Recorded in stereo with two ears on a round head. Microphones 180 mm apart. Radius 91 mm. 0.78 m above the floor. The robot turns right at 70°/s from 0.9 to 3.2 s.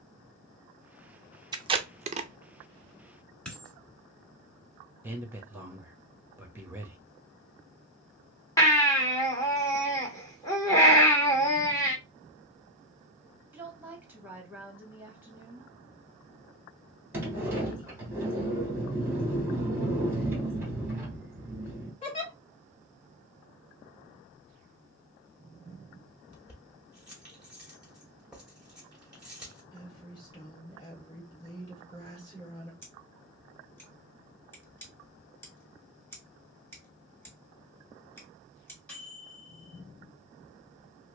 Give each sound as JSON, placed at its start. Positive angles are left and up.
{"t": 1.5, "sound": "tape being pulled", "side_deg": -20, "distance_m": 0.6}
{"t": 3.5, "sound": "a dropped coin", "side_deg": 5, "distance_m": 1.5}
{"t": 5.0, "sound": "a man speaking", "side_deg": -10, "distance_m": 0.8}
{"t": 8.6, "sound": "a baby crying", "side_deg": 15, "distance_m": 1.2}
{"t": 13.5, "sound": "a woman speaking", "side_deg": -10, "distance_m": 1.3}
{"t": 17.1, "sound": "a sliding door", "side_deg": -10, "distance_m": 1.4}
{"t": 22.0, "sound": "a giggle", "side_deg": 30, "distance_m": 2.5}
{"t": 26.3, "sound": "keys jangling", "side_deg": -5, "distance_m": 2.5}
{"t": 29.7, "sound": "a woman speaking", "side_deg": 25, "distance_m": 2.0}
{"t": 32.8, "sound": "scissors", "side_deg": 10, "distance_m": 1.6}
{"t": 38.9, "sound": "a microwave", "side_deg": 5, "distance_m": 2.0}